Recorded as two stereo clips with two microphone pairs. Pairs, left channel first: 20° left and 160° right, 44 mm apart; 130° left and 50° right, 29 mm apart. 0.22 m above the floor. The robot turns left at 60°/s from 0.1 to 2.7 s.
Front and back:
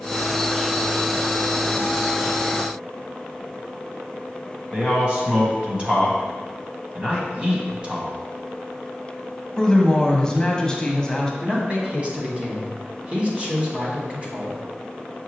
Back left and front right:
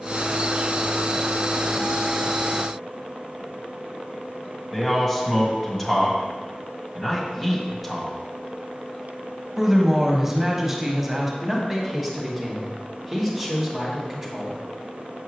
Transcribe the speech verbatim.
They all smoked and talked, and I eat and talk. Furthermore, His Majesty has asked me not make haste to begin. Haste shows lack of control.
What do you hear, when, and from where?
4.7 s a man speaking: 150° right, 1.6 m
9.6 s a woman speaking: straight ahead, 1.0 m
11.4 s a man speaking: 135° right, 1.9 m